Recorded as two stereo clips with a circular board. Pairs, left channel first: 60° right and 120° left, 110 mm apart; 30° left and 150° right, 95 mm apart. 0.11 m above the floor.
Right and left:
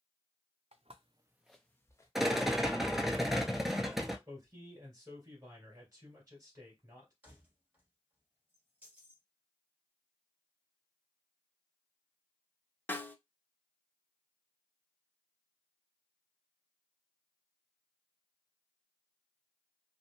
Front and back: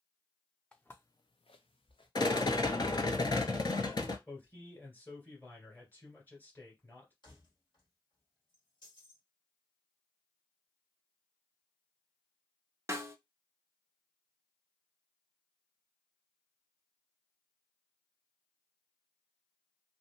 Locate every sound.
0.7 s footsteps: 110° left, 0.7 m; by 2.1 s straight ahead, 1.1 m
2.1 s a rattle: 35° left, 0.5 m
4.3 s a man speaking: 85° left, 2 m
7.2 s keys jangling: 50° left, 1.9 m
12.9 s a snare drum: 120° right, 0.5 m